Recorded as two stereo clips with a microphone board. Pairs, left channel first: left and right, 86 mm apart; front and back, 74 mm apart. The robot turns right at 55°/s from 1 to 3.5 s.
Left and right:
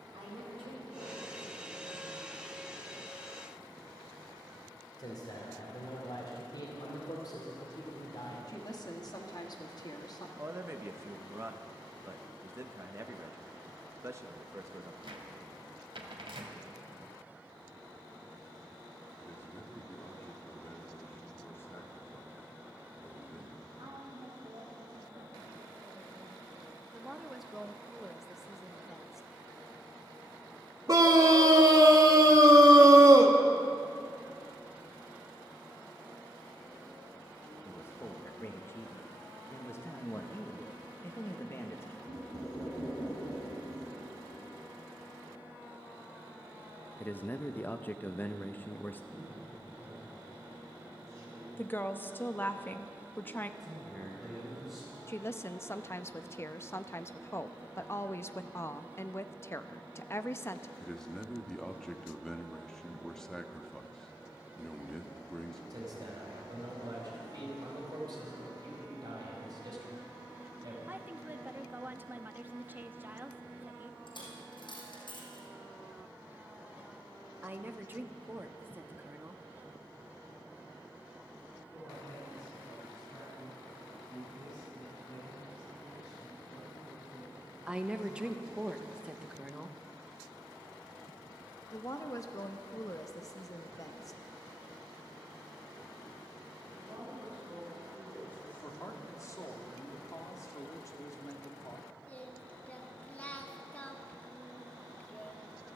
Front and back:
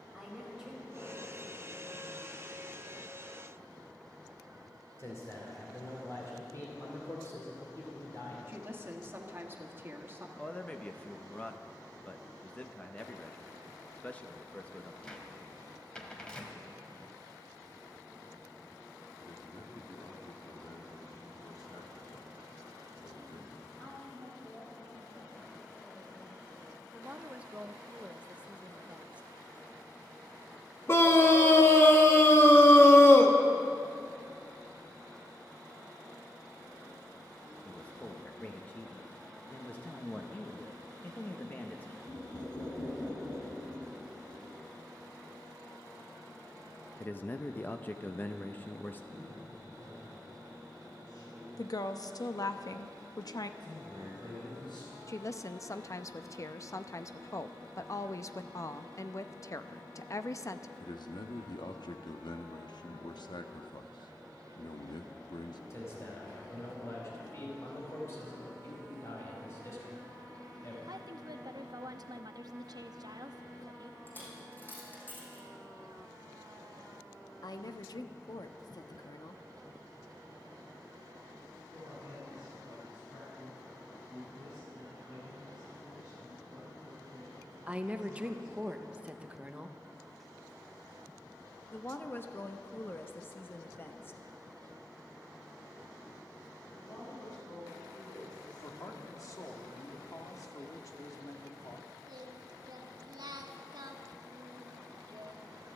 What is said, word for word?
If you listen, sometimes with tears. Some oh, there may be a few who run, but it did kind in every regiment, especially when it first goes up. The water was growing cooler as the season advanced. It is never the object of veneration or... The girls, still laughing, were trying... She listened, sometimes with tears, sometimes with hope, but always with awe and with terror, to every sentence. It is never the object of veneration or sacrifice. No myth brings... Since then, I have no obliged to feed on the corpses of the people who die in this district. Never. I think you had better go on to my mother's in the Chase, Giles. I never drink port, said the colonel. I never drink port, said the colonel. The water was growing cooler as the season advanced. For heart and soul, and the cause for which those men had fought.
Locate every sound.
0.1 s a woman speaking: 95° right, 5 m; by 2.0 s 40° right, 5 m
5.0 s a man speaking: 55° left, 2.5 m
8.5 s a woman speaking: 125° left, 1.7 m
10.4 s a man speaking: 60° right, 0.8 m
15.0 s a cupboard door: 75° right, 1.9 m
19.2 s a man speaking: 30° left, 2.5 m
23.8 s a woman speaking: 55° right, 3 m
26.9 s a woman speaking: 175° right, 0.5 m
30.9 s a scream: 50° right, 1.8 m
37.6 s a man speaking: 50° left, 1.0 m
42.1 s knocking: 5° left, 6 m
47.0 s a man speaking: 40° left, 0.6 m
49.1 s a man speaking: 35° right, 6.5 m
51.6 s a woman speaking: 25° left, 0.8 m
53.6 s a man speaking: straight ahead, 6.5 m
55.1 s a woman speaking: 35° left, 0.6 m
60.8 s a man speaking: 5° left, 1.0 m
65.7 s a man speaking: 50° right, 5 m
70.9 s a woman speaking: 160° right, 0.8 m
74.1 s a dropped coin: 65° left, 3.5 m
77.4 s a woman speaking: 25° right, 0.9 m
81.5 s a man speaking: 30° left, 7.5 m
87.7 s a woman speaking: 150° right, 0.9 m
91.7 s a woman speaking: 50° left, 0.8 m
96.7 s a woman speaking: 20° right, 4 m
98.6 s a man speaking: 40° left, 1.7 m
102.1 s singing: 160° left, 1.2 m